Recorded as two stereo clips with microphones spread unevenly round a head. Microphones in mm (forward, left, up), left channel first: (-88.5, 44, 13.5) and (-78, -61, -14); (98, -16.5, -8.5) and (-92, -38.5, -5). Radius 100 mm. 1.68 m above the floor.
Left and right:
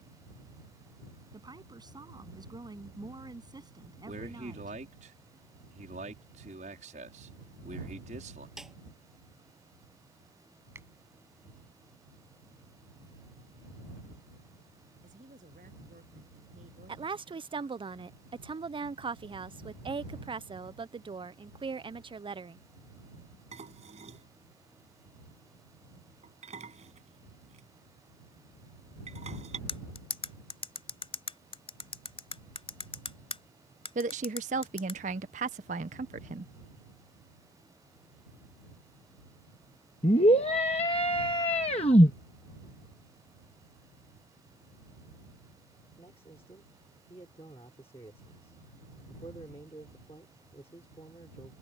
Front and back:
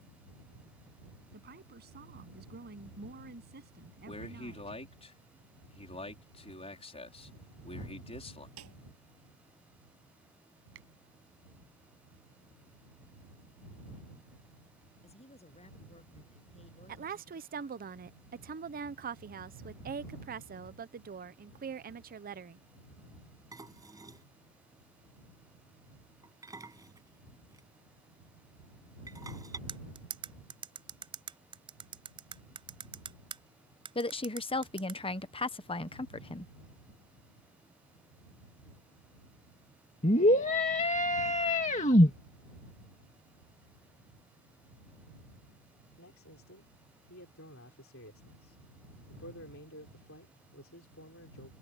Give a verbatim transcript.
The piper's song is growing more insistent every where night. Where he liked, he liked to access. Where he disliked. At last we stumbled on it, a tumble-down coffee house with A. Caprasso above the door in queer amateur lettering. So that she herself began trying to pacify and comfort him. Next instant, he had thrown off his seriousness. Before the remainder of the flight was his former joke.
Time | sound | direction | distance
1.3 | a woman speaking | 135° right | ?
4.1 | a man speaking | 55° right | ?
8.6 | a snare drum | 170° right | ?
10.8 | a finger snap | 155° right | ?
15.0 | a woman speaking | 50° right | ?
16.9 | a woman speaking | 130° right | ?
23.5 | dishes clattering | 100° right | ?
29.7 | cutlery clinking | 120° left | ?
34.0 | a woman speaking | 55° right | ?
40.0 | a scream | 65° left | ?
46.0 | a man speaking | 35° left | ?